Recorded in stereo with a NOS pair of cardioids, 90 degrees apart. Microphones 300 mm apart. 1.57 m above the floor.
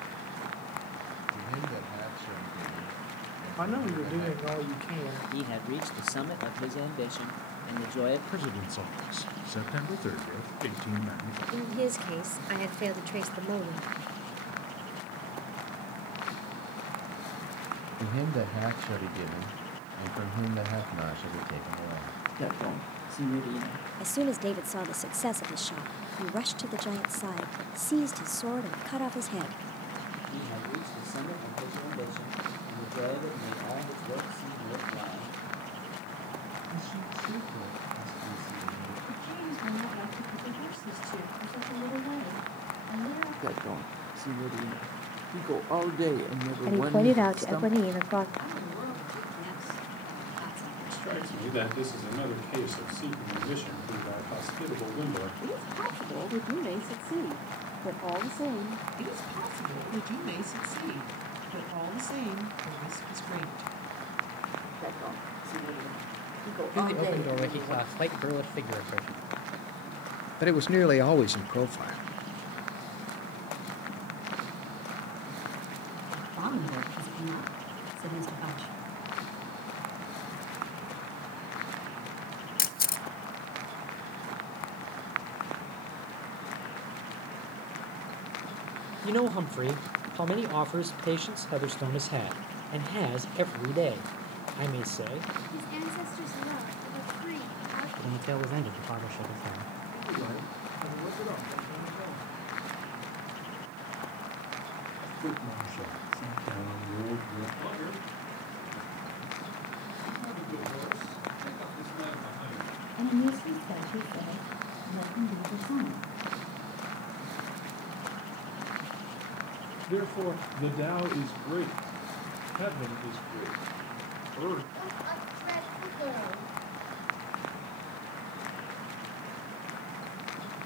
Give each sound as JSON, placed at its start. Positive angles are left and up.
{"t": 1.3, "sound": "a man speaking", "azimuth_deg": -35, "distance_m": 1.4}
{"t": 3.6, "sound": "a man speaking", "azimuth_deg": 0, "distance_m": 3.0}
{"t": 5.3, "sound": "a man speaking", "azimuth_deg": 50, "distance_m": 1.0}
{"t": 8.3, "sound": "a man speaking", "azimuth_deg": 45, "distance_m": 0.8}
{"t": 11.5, "sound": "a woman speaking", "azimuth_deg": -30, "distance_m": 1.1}
{"t": 18.0, "sound": "a man speaking", "azimuth_deg": -55, "distance_m": 0.9}
{"t": 22.4, "sound": "a woman speaking", "azimuth_deg": 20, "distance_m": 2.5}
{"t": 24.0, "sound": "a woman speaking", "azimuth_deg": 0, "distance_m": 0.6}
{"t": 30.3, "sound": "a man speaking", "azimuth_deg": 30, "distance_m": 6.0}
{"t": 36.7, "sound": "a man speaking", "azimuth_deg": -45, "distance_m": 1.4}
{"t": 39.1, "sound": "a woman speaking", "azimuth_deg": 30, "distance_m": 8.5}
{"t": 43.4, "sound": "a woman speaking", "azimuth_deg": -15, "distance_m": 0.9}
{"t": 46.7, "sound": "a woman speaking", "azimuth_deg": 5, "distance_m": 0.8}
{"t": 48.4, "sound": "a woman speaking", "azimuth_deg": 50, "distance_m": 8.0}
{"t": 50.8, "sound": "a man speaking", "azimuth_deg": 25, "distance_m": 7.0}
{"t": 55.4, "sound": "a woman speaking", "azimuth_deg": 5, "distance_m": 1.0}
{"t": 59.0, "sound": "a woman speaking", "azimuth_deg": -25, "distance_m": 3.0}
{"t": 64.8, "sound": "a woman speaking", "azimuth_deg": -10, "distance_m": 4.5}
{"t": 66.8, "sound": "a man speaking", "azimuth_deg": 30, "distance_m": 1.1}
{"t": 70.4, "sound": "a man speaking", "azimuth_deg": 40, "distance_m": 0.5}
{"t": 76.1, "sound": "a woman speaking", "azimuth_deg": -20, "distance_m": 3.0}
{"t": 82.6, "sound": "a camera shutter", "azimuth_deg": 30, "distance_m": 0.6}
{"t": 89.0, "sound": "a man speaking", "azimuth_deg": -20, "distance_m": 1.3}
{"t": 95.5, "sound": "a woman speaking", "azimuth_deg": 35, "distance_m": 3.5}
{"t": 98.0, "sound": "a man speaking", "azimuth_deg": -60, "distance_m": 0.6}
{"t": 99.9, "sound": "a man speaking", "azimuth_deg": 70, "distance_m": 4.0}
{"t": 105.0, "sound": "a man speaking", "azimuth_deg": 25, "distance_m": 4.0}
{"t": 107.6, "sound": "a man speaking", "azimuth_deg": 70, "distance_m": 7.0}
{"t": 113.0, "sound": "a woman speaking", "azimuth_deg": 65, "distance_m": 2.5}
{"t": 119.9, "sound": "a man speaking", "azimuth_deg": 20, "distance_m": 1.9}
{"t": 124.8, "sound": "a woman speaking", "azimuth_deg": 30, "distance_m": 9.5}